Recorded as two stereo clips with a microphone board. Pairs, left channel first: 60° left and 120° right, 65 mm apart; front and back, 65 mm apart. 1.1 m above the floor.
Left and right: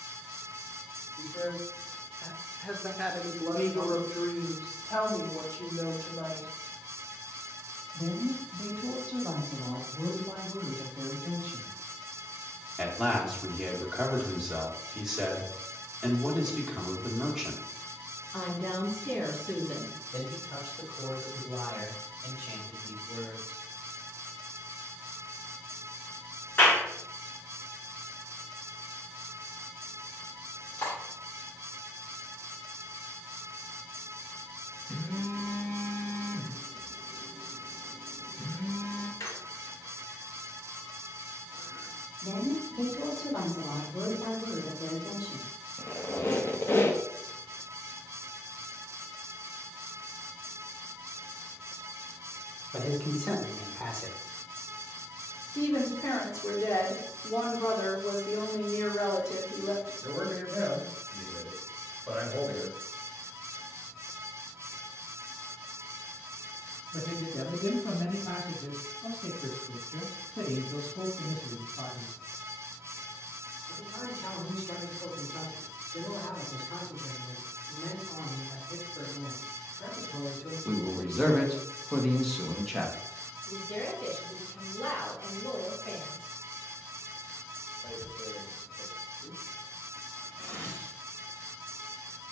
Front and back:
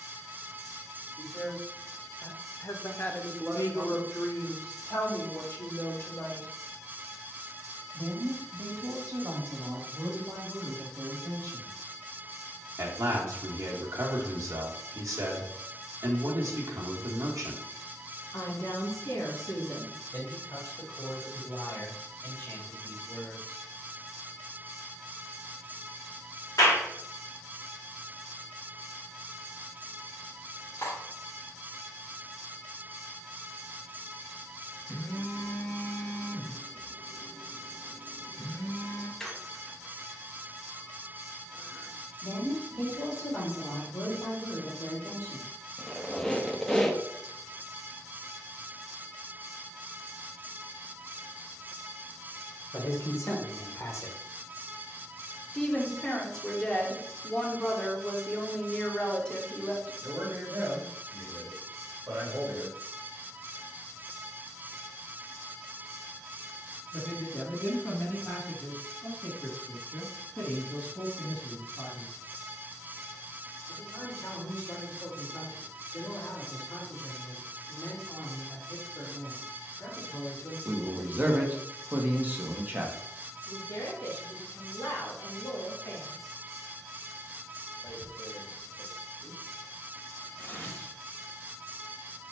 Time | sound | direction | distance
1.2 | a man speaking | 15° left | 2.0 m
3.5 | a woman speaking | 45° left | 2.5 m
7.9 | a woman speaking | 175° right | 1.3 m
12.8 | a man speaking | 160° left | 1.1 m
18.3 | a woman speaking | straight ahead | 1.6 m
20.1 | a man speaking | 45° left | 2.0 m
26.6 | a clap | 10° left | 2 m
30.8 | cutlery clinking | 30° left | 2 m
34.9 | a phone buzzing | 20° left | 1.7 m
39.2 | a squeak | 80° left | 0.7 m
42.2 | a woman speaking | 45° left | 2.5 m
45.8 | a squeak | 80° left | 0.5 m
52.7 | a man speaking | 5° left | 1.0 m
55.5 | a woman speaking | 75° left | 1.1 m
60.0 | a man speaking | 165° left | 1.5 m
66.9 | a man speaking | 65° left | 1.7 m
73.7 | a man speaking | 40° left | 1.8 m
80.7 | a man speaking | 150° left | 0.8 m
83.5 | a woman speaking | 10° left | 1.6 m
87.8 | tearing paper | 40° left | 1.0 m